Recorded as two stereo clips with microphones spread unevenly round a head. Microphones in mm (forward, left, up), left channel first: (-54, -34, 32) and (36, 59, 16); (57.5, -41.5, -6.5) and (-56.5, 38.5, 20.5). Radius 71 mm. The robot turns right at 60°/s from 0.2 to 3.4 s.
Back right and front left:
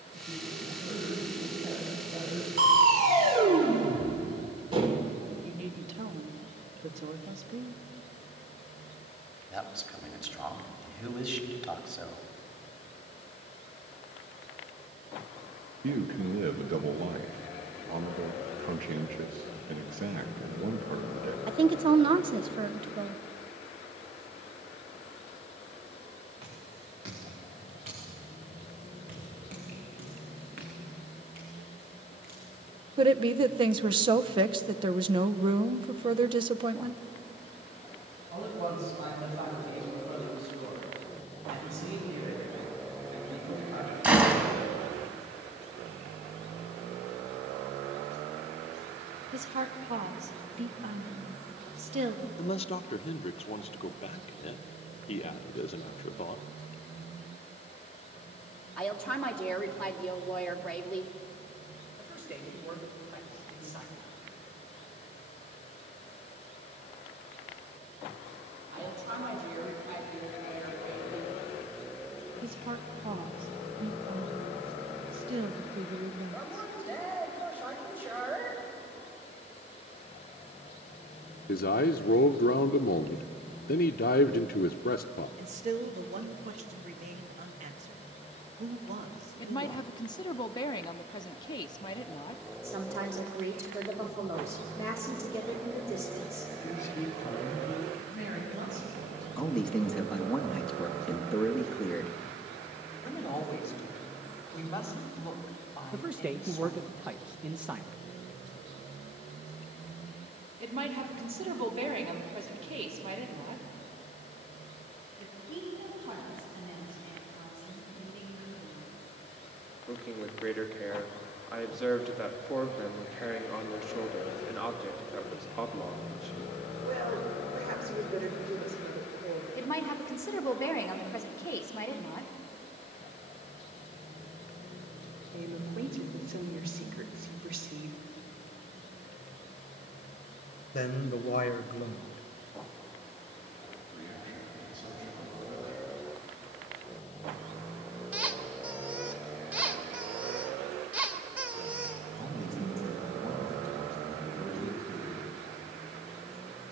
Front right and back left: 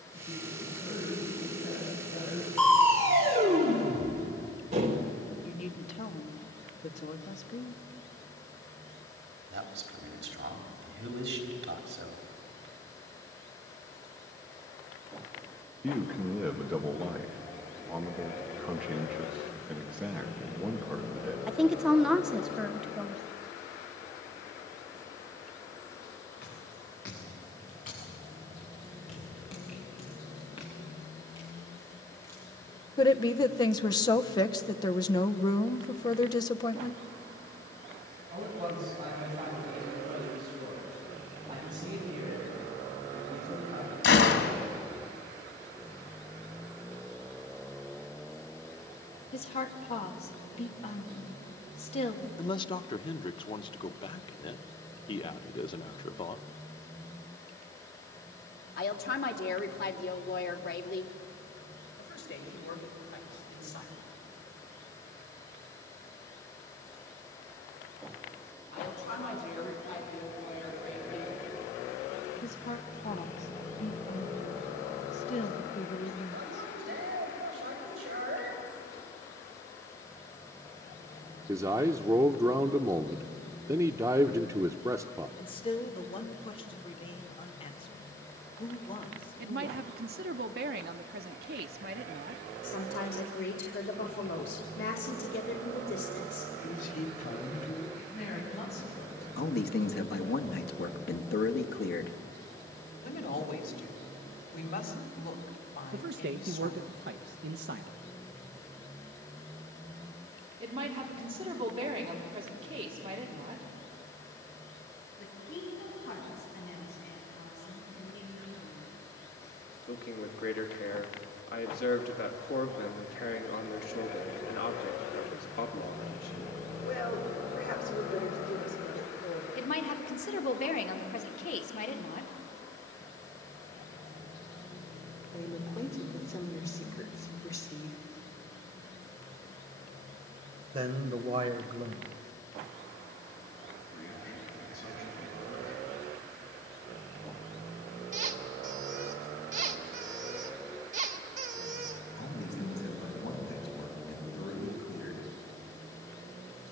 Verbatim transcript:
You need the tone. It's always must be. That was coming in strong. Who is she to talk so? You can live a double life. Honorable, conscientious, and exact in one part of the day. I think it's all nonsense for her to go with. Could it be that things were so fixed that there was no room for further disappointment? All at once, like I found the gate further restored. I could see and hear it. I easily captured it. His heart paused, beat on, still. Unless Doctor Hendricks wants to go back in it, he added as an afterthought. I'll try, my dear, replied the old lawyer gravely. The first day of work in sight. I'll try, my dear, replied the old lawyer gravely. His heart paused, beat on, still the figure remains. His eyes roved round a moment, then he dived into his breast pocket. And still the one question remained unanswered. Who was? It might have a considerable bearing on the present case, might it not? Sometimes I agree to the buffaloes, massing together in the distance. Is he calling you? Very possible. All these things have by one night's work been thoroughly cleared. Women always do. We mustn't look on the first day he worked at the pipes in silence. It might have a considerable bearing on the present case, might it not? The Queen of Hearts, announced Aunt Allison, moving her. Looking with greater care, I observed that four of them were carrying on their shoulders an object that was oblong in shape. Well, perhaps you would better give us another clue. It might have a considerable bearing on the present case, might it not? I am acquainted with some of your secrets, you perceive. Then the wire glimmered.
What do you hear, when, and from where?
0.1 s a woman speaking: 135° right, 5.5 m; by 2.5 s straight ahead, 5.5 m
2.6 s crushing: 50° left, 2.5 m; by 5.1 s 100° left, 2.5 m
5.4 s a woman speaking: 5° left, 1.6 m
9.5 s a man speaking: 130° left, 3.5 m
15.8 s a man speaking: 60° left, 1.3 m
21.5 s a woman speaking: 50° left, 0.8 m
26.4 s footsteps: 10° right, 8 m; by 32.4 s 45° left, 6 m
33.0 s a woman speaking: 10° left, 0.9 m
38.3 s a man speaking: 85° left, 9.5 m
44.0 s a gunshot: 40° right, 1.9 m
49.3 s a woman speaking: 10° left, 2 m
52.4 s a man speaking: 85° right, 0.9 m
58.8 s a woman speaking: 50° right, 2 m
62.0 s a man speaking: 35° right, 5 m
68.7 s a woman speaking: 5° left, 9 m
72.4 s a woman speaking: straight ahead, 1.2 m
76.3 s a man speaking: 120° left, 6.5 m
81.5 s a man speaking: 140° right, 0.7 m
85.4 s a man speaking: 15° left, 2 m
89.4 s a woman speaking: 165° left, 0.7 m
92.6 s a woman speaking: 25° right, 2 m
96.6 s a man speaking: 65° right, 3 m
98.0 s a woman speaking: 10° left, 8 m
99.4 s a man speaking: 50° right, 1.3 m
103.0 s a woman speaking: 60° right, 3 m
105.9 s a man speaking: 130° left, 0.6 m
110.6 s a woman speaking: 90° left, 3 m
115.2 s a woman speaking: 15° right, 9 m
119.9 s a man speaking: 40° right, 2.0 m
126.8 s a woman speaking: 5° right, 4 m
129.6 s a woman speaking: 60° right, 1.9 m
135.3 s a woman speaking: 35° left, 3.5 m
140.7 s a man speaking: 160° right, 0.9 m
143.9 s a man speaking: 10° right, 9 m
148.1 s a squeak: 130° left, 1.4 m
152.2 s a man speaking: 25° right, 6 m